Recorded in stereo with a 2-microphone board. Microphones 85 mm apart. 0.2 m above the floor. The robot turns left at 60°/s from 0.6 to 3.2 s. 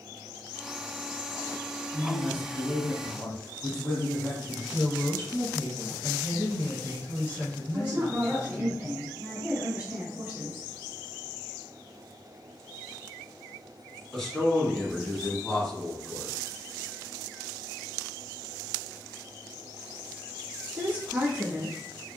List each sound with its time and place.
1.9 s a man speaking: 10° left (ahead or behind), 1.0 m; by 4.6 s 25° left (ahead or behind), 1.0 m
4.7 s a woman speaking: 25° left (ahead or behind), 1.8 m
7.7 s a woman speaking: 25° right (ahead or behind), 1.6 m
14.1 s a man speaking: 10° left (ahead or behind), 1.1 m
20.8 s a woman speaking: 25° right (ahead or behind), 1.3 m